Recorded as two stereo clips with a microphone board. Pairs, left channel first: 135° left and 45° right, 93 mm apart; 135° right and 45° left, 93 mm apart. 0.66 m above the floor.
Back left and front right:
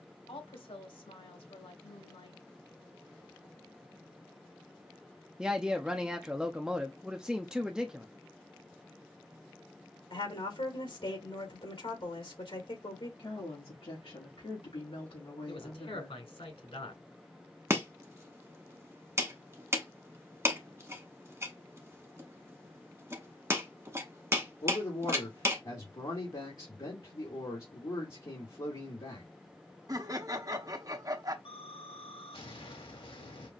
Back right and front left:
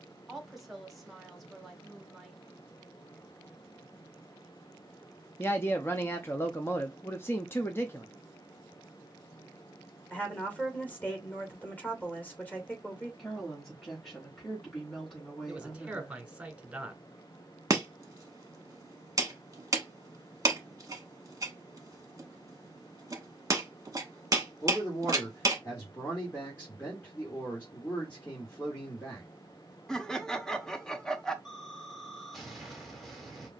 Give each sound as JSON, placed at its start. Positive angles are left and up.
{"t": 0.3, "sound": "a woman speaking", "azimuth_deg": 135, "distance_m": 1.7}
{"t": 5.4, "sound": "a man speaking", "azimuth_deg": -115, "distance_m": 0.5}
{"t": 10.1, "sound": "a woman speaking", "azimuth_deg": 155, "distance_m": 2.5}
{"t": 13.2, "sound": "a woman speaking", "azimuth_deg": 140, "distance_m": 3.5}
{"t": 15.5, "sound": "a man speaking", "azimuth_deg": 125, "distance_m": 1.7}
{"t": 17.7, "sound": "chopping", "azimuth_deg": 5, "distance_m": 1.0}
{"t": 24.6, "sound": "a man speaking", "azimuth_deg": 160, "distance_m": 2.5}
{"t": 29.9, "sound": "laughter", "azimuth_deg": -55, "distance_m": 0.8}
{"t": 31.4, "sound": "an explosion", "azimuth_deg": 135, "distance_m": 1.8}